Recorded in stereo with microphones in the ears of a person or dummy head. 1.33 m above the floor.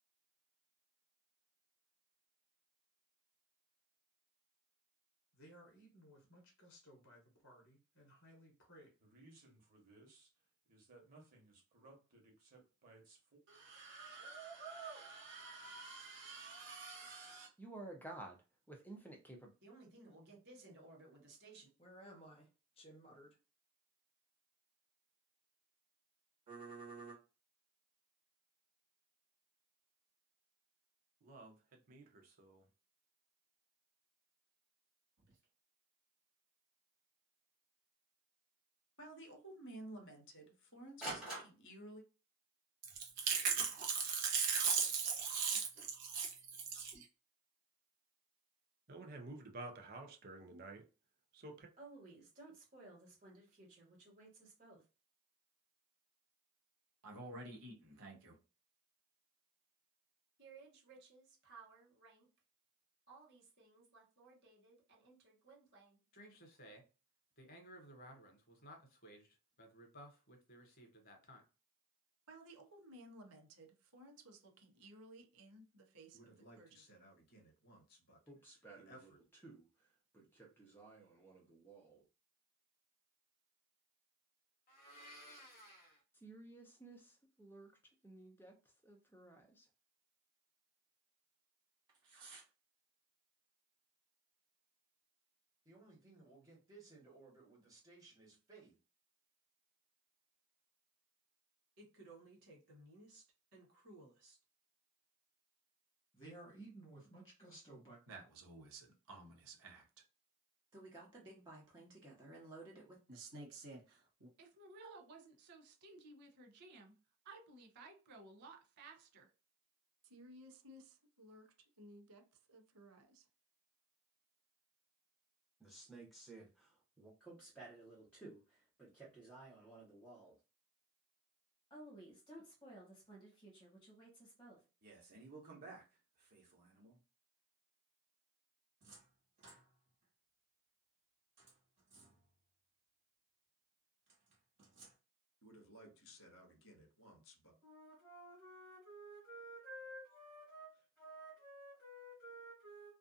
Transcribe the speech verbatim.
They are eaten with much gusto by the party and highly praised. The reason for this is that nothing is corrupted except by its form. You are a god with infinite capability. The only thing that will get this into orbit with the station. Where am I? Jim muttered. Love had made her so. While the old man lamented, Florence was looking eagerly. No one had moved about the house during the night, so... Oh, Louise, don't spoil the splendid future which awaits us both. I've already eaten, thank you. Peerage, riches, power, rank, all these things left Lord David and entered Gwynplaine. Strange to say, the anger of the Radahrans was not assuaged by the rebuff which they received at that time. While the old man lamented, Florence was looking eagerly in the face of the clergyman. Would have liked to set out again at once, but... Hope spat an effort too, but kept his eye on one of the wall. Seriousness lurked in the depths of her eyes. The only thing that will get this into orbit with the station is faith. It could only take the meanest and cruelest. They are eaten with much gusto by... That was always an ominous act. So we got the big biplane together and loaded it with... The snake said... If Marilla wasn't so stingy with her jam, I believe I'd grow a lot faster. Seriousness lurked in the depths of her eyes. The snake said... Well, Cope spatted a little too, but kept his eye on one of the walls. Oh, Louise, don't spoil the splendid future which awaits us both. Yes, and he will come back, the faithful animal. He would have liked to set out again at once, but...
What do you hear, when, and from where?
5.3 s a man speaking: 65° left (ahead or behind), 0.7 m
9.0 s a man speaking: 45° right (ahead or behind), 1.0 m
13.5 s a splash: 60° right (ahead or behind), 1.0 m
17.6 s a man speaking: 10° left (ahead or behind), 0.6 m
19.6 s a man speaking: 55° right (ahead or behind), 1.1 m
21.8 s a woman speaking: 30° left (ahead or behind), 1.0 m
26.5 s typing on a keyboard: 45° right (ahead or behind), 1.3 m
31.2 s a man speaking: 45° right (ahead or behind), 0.6 m
35.2 s whispering: 45° right (ahead or behind), 1.7 m
39.0 s a woman speaking: 60° left (ahead or behind), 0.7 m
41.0 s a door slam: centre (ahead or behind), 1.3 m
42.8 s chewing: 45° right (ahead or behind), 0.7 m
48.9 s a man speaking: 45° right (ahead or behind), 0.5 m
51.8 s a woman speaking: 35° right (ahead or behind), 1.3 m
57.0 s a man speaking: 70° right (ahead or behind), 0.7 m
60.4 s a woman speaking: 50° right (ahead or behind), 1.2 m
66.1 s a man speaking: 50° left (ahead or behind), 0.7 m
72.3 s a woman speaking: 80° right, 0.7 m
76.1 s a man speaking: 55° left (ahead or behind), 0.8 m
78.3 s a man speaking: 10° left (ahead or behind), 0.9 m
84.7 s a blender: 40° left (ahead or behind), 0.6 m
86.1 s a woman speaking: 10° left (ahead or behind), 0.6 m
91.9 s tearing paper: 25° right (ahead or behind), 1.0 m
95.7 s a man speaking: 15° right (ahead or behind), 1.3 m
101.8 s a woman speaking: 60° right (ahead or behind), 1.1 m
106.1 s a man speaking: 20° left (ahead or behind), 1.6 m
108.1 s a man speaking: 80° right, 0.9 m
110.7 s a woman speaking: 15° right (ahead or behind), 1.1 m
113.1 s a man speaking: 75° right (ahead or behind), 1.2 m
114.4 s a woman speaking: 60° right (ahead or behind), 0.6 m
120.0 s a woman speaking: 80° right, 0.6 m
125.6 s a man speaking: centre (ahead or behind), 0.6 m
127.2 s a man speaking: 10° left (ahead or behind), 1.0 m
131.7 s a woman speaking: 25° left (ahead or behind), 1.5 m
134.8 s a man speaking: 45° right (ahead or behind), 0.9 m
138.8 s a cupboard door: 45° right (ahead or behind), 1.6 m
145.4 s a man speaking: 65° left (ahead or behind), 0.7 m
147.6 s a flute: 20° left (ahead or behind), 1.2 m